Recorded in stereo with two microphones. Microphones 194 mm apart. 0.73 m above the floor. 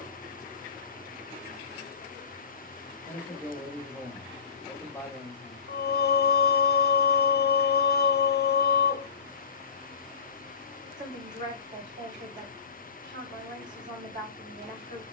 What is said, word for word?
Something dreadful altered the camera lenses on the balcony and I heard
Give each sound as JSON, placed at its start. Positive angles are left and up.
{"t": 3.1, "sound": "a man speaking", "side_deg": 15, "distance_m": 1.1}
{"t": 5.7, "sound": "singing", "side_deg": 55, "distance_m": 0.5}
{"t": 11.0, "sound": "a woman speaking", "side_deg": -60, "distance_m": 2.5}